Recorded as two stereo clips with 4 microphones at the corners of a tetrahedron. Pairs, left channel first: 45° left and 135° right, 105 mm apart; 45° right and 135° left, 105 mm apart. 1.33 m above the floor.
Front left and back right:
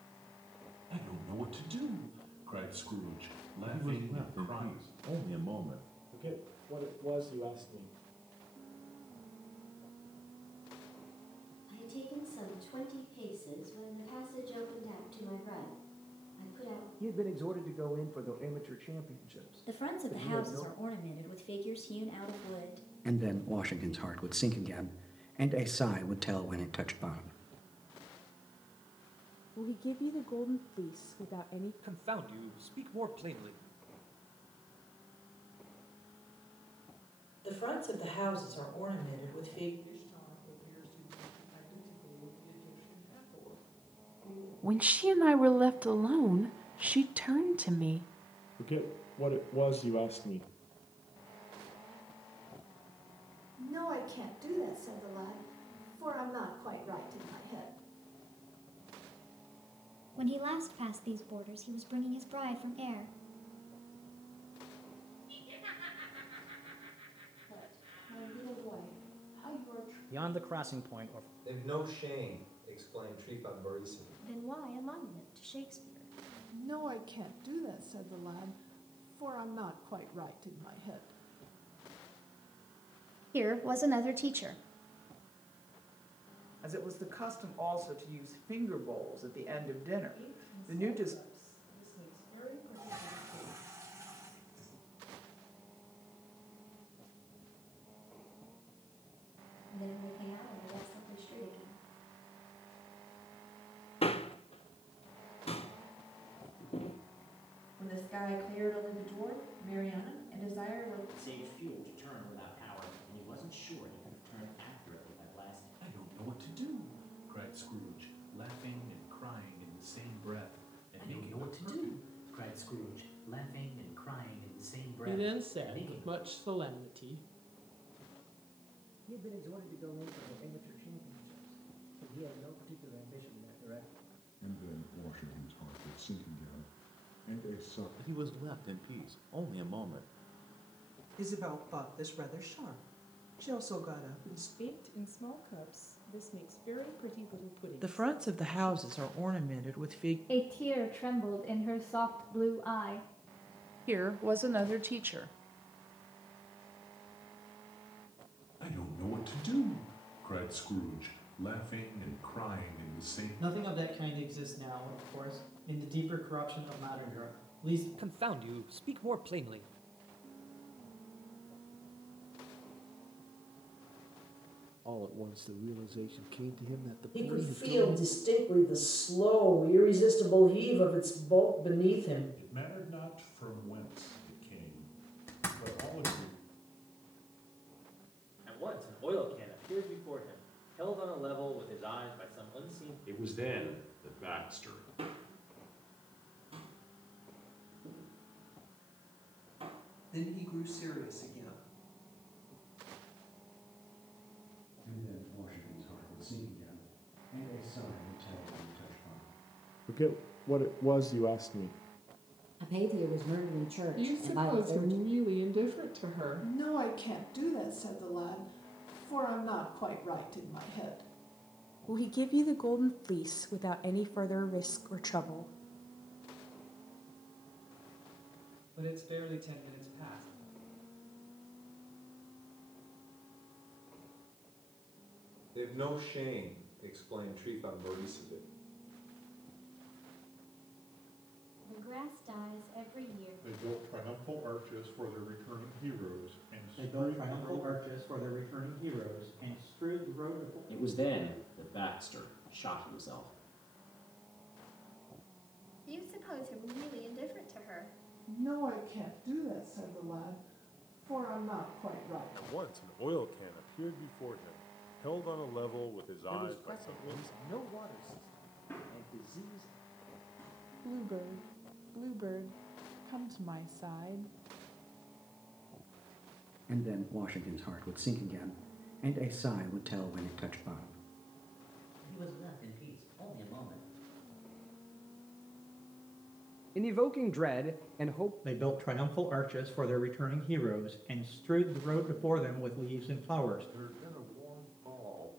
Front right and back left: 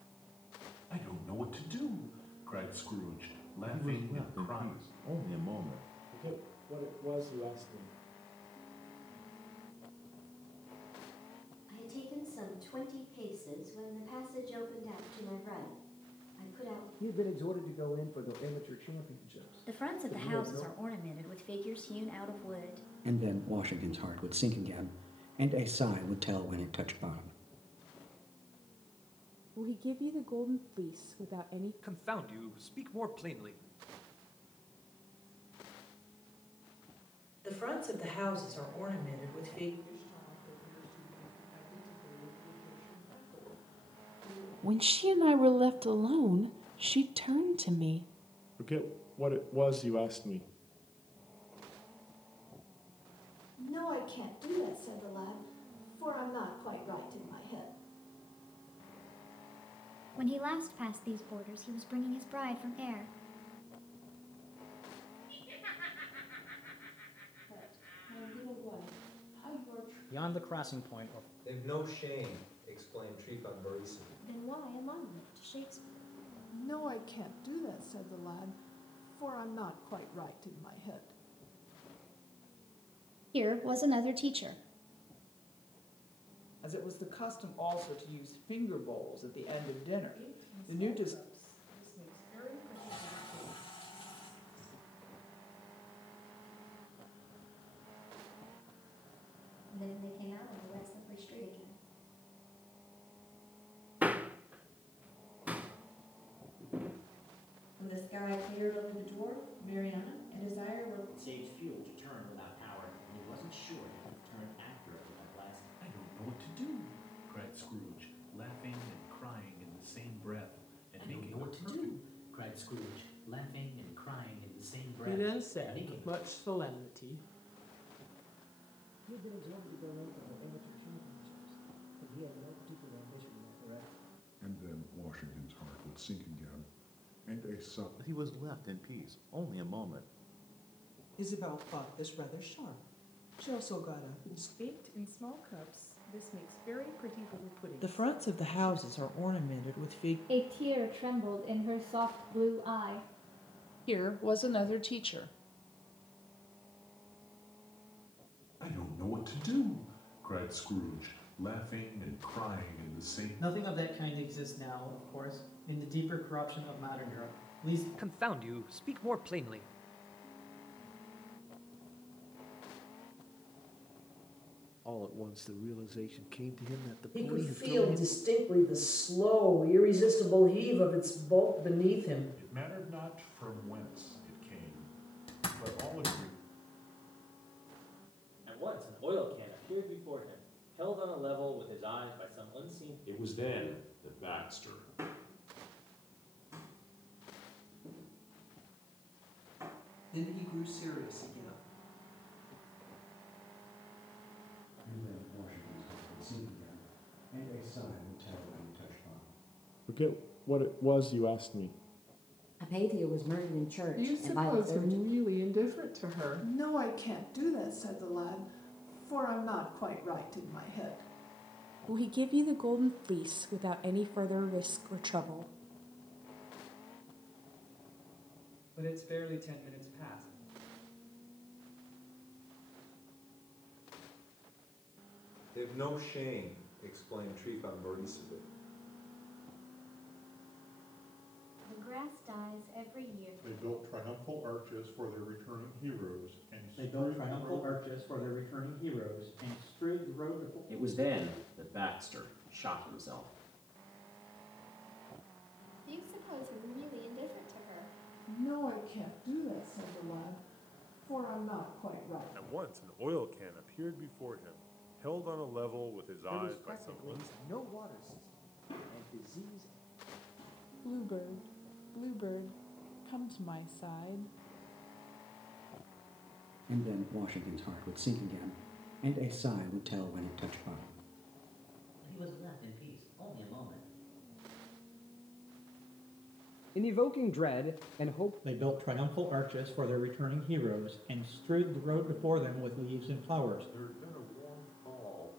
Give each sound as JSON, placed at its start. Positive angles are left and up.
{"t": 0.9, "sound": "a man speaking", "azimuth_deg": -120, "distance_m": 7.0}
{"t": 3.6, "sound": "a man speaking", "azimuth_deg": 180, "distance_m": 1.1}
{"t": 6.1, "sound": "a man speaking", "azimuth_deg": -175, "distance_m": 5.5}
{"t": 11.7, "sound": "a woman speaking", "azimuth_deg": 5, "distance_m": 9.0}
{"t": 17.0, "sound": "a man speaking", "azimuth_deg": -50, "distance_m": 1.4}
{"t": 19.7, "sound": "a woman speaking", "azimuth_deg": 30, "distance_m": 2.0}
{"t": 23.1, "sound": "a man speaking", "azimuth_deg": 130, "distance_m": 1.3}
{"t": 29.6, "sound": "a woman speaking", "azimuth_deg": 90, "distance_m": 0.5}
{"t": 31.8, "sound": "a man speaking", "azimuth_deg": -140, "distance_m": 1.4}
{"t": 37.4, "sound": "a woman speaking", "azimuth_deg": 30, "distance_m": 6.0}
{"t": 39.8, "sound": "a woman speaking", "azimuth_deg": 0, "distance_m": 6.0}
{"t": 44.6, "sound": "a woman speaking", "azimuth_deg": 150, "distance_m": 0.7}
{"t": 48.6, "sound": "a man speaking", "azimuth_deg": 40, "distance_m": 1.2}
{"t": 53.6, "sound": "a woman speaking", "azimuth_deg": -85, "distance_m": 5.0}
{"t": 60.2, "sound": "a woman speaking", "azimuth_deg": -150, "distance_m": 1.5}
{"t": 65.3, "sound": "laughter", "azimuth_deg": -115, "distance_m": 5.5}
{"t": 67.5, "sound": "a woman speaking", "azimuth_deg": -5, "distance_m": 10.0}
{"t": 70.1, "sound": "a man speaking", "azimuth_deg": -80, "distance_m": 0.7}
{"t": 71.5, "sound": "a man speaking", "azimuth_deg": -100, "distance_m": 6.5}
{"t": 74.2, "sound": "a woman speaking", "azimuth_deg": -40, "distance_m": 2.0}
{"t": 76.5, "sound": "a woman speaking", "azimuth_deg": -90, "distance_m": 1.0}
{"t": 83.3, "sound": "a woman speaking", "azimuth_deg": 160, "distance_m": 0.9}
{"t": 86.6, "sound": "a woman speaking", "azimuth_deg": -70, "distance_m": 1.7}
{"t": 90.1, "sound": "a woman speaking", "azimuth_deg": 25, "distance_m": 8.0}
{"t": 92.8, "sound": "a toilet flushing", "azimuth_deg": -75, "distance_m": 2.5}
{"t": 99.7, "sound": "a woman speaking", "azimuth_deg": 5, "distance_m": 9.5}
{"t": 104.0, "sound": "a man speaking", "azimuth_deg": 60, "distance_m": 0.7}
{"t": 107.8, "sound": "a woman speaking", "azimuth_deg": -35, "distance_m": 10.0}
{"t": 111.1, "sound": "a man speaking", "azimuth_deg": -15, "distance_m": 10.0}
{"t": 115.8, "sound": "a man speaking", "azimuth_deg": -120, "distance_m": 2.5}
{"t": 121.0, "sound": "a man speaking", "azimuth_deg": -15, "distance_m": 4.0}
{"t": 125.0, "sound": "a woman speaking", "azimuth_deg": -110, "distance_m": 1.2}
{"t": 129.1, "sound": "a man speaking", "azimuth_deg": 160, "distance_m": 7.0}
{"t": 134.4, "sound": "a man speaking", "azimuth_deg": 40, "distance_m": 1.6}
{"t": 138.0, "sound": "a man speaking", "azimuth_deg": -175, "distance_m": 1.0}
{"t": 141.2, "sound": "a woman speaking", "azimuth_deg": -80, "distance_m": 2.0}
{"t": 144.6, "sound": "a woman speaking", "azimuth_deg": 30, "distance_m": 1.6}
{"t": 147.8, "sound": "a woman speaking", "azimuth_deg": -55, "distance_m": 0.8}
{"t": 150.3, "sound": "a woman speaking", "azimuth_deg": 120, "distance_m": 1.5}
{"t": 153.9, "sound": "a woman speaking", "azimuth_deg": -65, "distance_m": 0.8}
{"t": 158.6, "sound": "a man speaking", "azimuth_deg": 5, "distance_m": 2.5}
{"t": 163.4, "sound": "a man speaking", "azimuth_deg": -100, "distance_m": 5.5}
{"t": 168.0, "sound": "a man speaking", "azimuth_deg": -145, "distance_m": 0.6}
{"t": 174.8, "sound": "a man speaking", "azimuth_deg": -130, "distance_m": 0.7}
{"t": 177.1, "sound": "a woman speaking", "azimuth_deg": 15, "distance_m": 5.5}
{"t": 182.4, "sound": "a man speaking", "azimuth_deg": 55, "distance_m": 4.0}
{"t": 185.3, "sound": "a zipper", "azimuth_deg": -20, "distance_m": 1.9}
{"t": 188.5, "sound": "a man speaking", "azimuth_deg": 145, "distance_m": 3.0}
{"t": 193.1, "sound": "a man speaking", "azimuth_deg": -55, "distance_m": 4.0}
{"t": 195.0, "sound": "a man speaking", "azimuth_deg": -160, "distance_m": 0.9}
{"t": 200.1, "sound": "a woman speaking", "azimuth_deg": -20, "distance_m": 8.5}
{"t": 204.8, "sound": "a man speaking", "azimuth_deg": 0, "distance_m": 8.0}
{"t": 209.9, "sound": "a man speaking", "azimuth_deg": -10, "distance_m": 0.7}
{"t": 212.6, "sound": "a woman speaking", "azimuth_deg": -115, "distance_m": 1.3}
{"t": 214.0, "sound": "a woman speaking", "azimuth_deg": -165, "distance_m": 1.6}
{"t": 216.4, "sound": "a woman speaking", "azimuth_deg": 5, "distance_m": 3.0}
{"t": 221.9, "sound": "a woman speaking", "azimuth_deg": 95, "distance_m": 0.8}
{"t": 228.8, "sound": "a man speaking", "azimuth_deg": -110, "distance_m": 6.0}
{"t": 235.6, "sound": "a man speaking", "azimuth_deg": -105, "distance_m": 5.0}
{"t": 241.6, "sound": "a woman speaking", "azimuth_deg": -160, "distance_m": 7.5}
{"t": 243.4, "sound": "a man speaking", "azimuth_deg": -170, "distance_m": 6.5}
{"t": 246.8, "sound": "a man speaking", "azimuth_deg": -90, "distance_m": 3.0}
{"t": 250.7, "sound": "a man speaking", "azimuth_deg": 75, "distance_m": 2.5}
{"t": 255.9, "sound": "a woman speaking", "azimuth_deg": 125, "distance_m": 3.5}
{"t": 258.3, "sound": "a woman speaking", "azimuth_deg": -75, "distance_m": 2.5}
{"t": 262.4, "sound": "a man speaking", "azimuth_deg": 75, "distance_m": 0.6}
{"t": 266.3, "sound": "a man speaking", "azimuth_deg": 5, "distance_m": 1.2}
{"t": 268.7, "sound": "a man speaking", "azimuth_deg": -20, "distance_m": 3.0}
{"t": 270.8, "sound": "a woman speaking", "azimuth_deg": -85, "distance_m": 0.9}
{"t": 276.7, "sound": "a man speaking", "azimuth_deg": 155, "distance_m": 1.2}
{"t": 282.0, "sound": "a man speaking", "azimuth_deg": -20, "distance_m": 7.0}
{"t": 286.8, "sound": "a man speaking", "azimuth_deg": -40, "distance_m": 0.6}
{"t": 288.4, "sound": "a man speaking", "azimuth_deg": 125, "distance_m": 1.2}
{"t": 293.7, "sound": "a man speaking", "azimuth_deg": -90, "distance_m": 2.5}